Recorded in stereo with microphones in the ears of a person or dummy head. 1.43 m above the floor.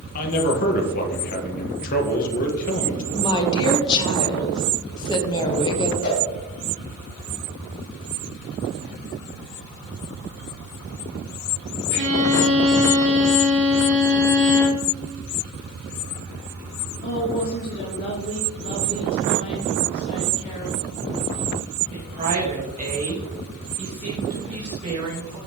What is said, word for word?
I never heard of Fleming having any troubles worth killing. My dear child, said Merriwig, oh, wasn't it a lovely, lovely time, sighed Carol. In private, eh? He seemed to be staring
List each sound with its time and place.
0.1 s a man speaking: 50° left (ahead or behind), 1.3 m
3.1 s a woman speaking: 25° left (ahead or behind), 1.2 m
6.0 s a whoosh: 55° left (ahead or behind), 3 m
11.9 s a violin: 65° right (ahead or behind), 3 m
17.0 s a woman speaking: 45° left (ahead or behind), 2.5 m
21.9 s a woman speaking: 35° right (ahead or behind), 2 m